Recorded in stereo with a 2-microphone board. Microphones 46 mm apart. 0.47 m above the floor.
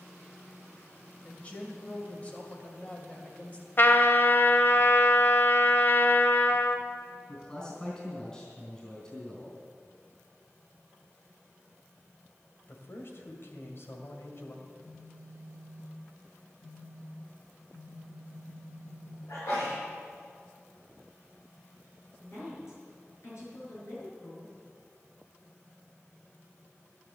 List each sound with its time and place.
1.2 s a woman speaking: 30° left (ahead or behind), 2.5 m
3.8 s a trumpet: 45° left (ahead or behind), 1.0 m
7.3 s a man speaking: 20° left (ahead or behind), 3.5 m
12.7 s a man speaking: 50° left (ahead or behind), 2 m
14.7 s a phone buzzing: 70° left (ahead or behind), 4 m
19.3 s a sneeze: 75° left (ahead or behind), 5 m
22.2 s a woman speaking: 60° left (ahead or behind), 6.5 m